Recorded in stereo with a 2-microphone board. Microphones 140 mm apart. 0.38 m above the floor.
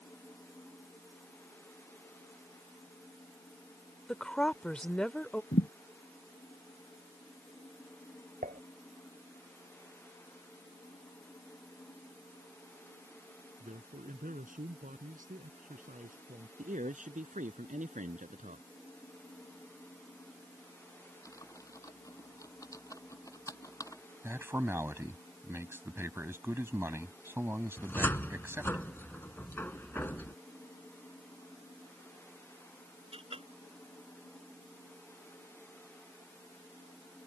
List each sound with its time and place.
4.1 s a woman speaking: 5° left (ahead or behind)
5.5 s a thud: 60° left (ahead or behind)
8.4 s dishes clattering: 65° right (ahead or behind)
13.6 s a man speaking: 75° right (ahead or behind)
16.6 s a man speaking: 65° right (ahead or behind)
21.2 s typing on a keyboard: 25° left (ahead or behind)
24.2 s a man speaking: 15° right (ahead or behind)
27.8 s a cupboard door: 15° left (ahead or behind)
33.1 s a clink: 45° right (ahead or behind)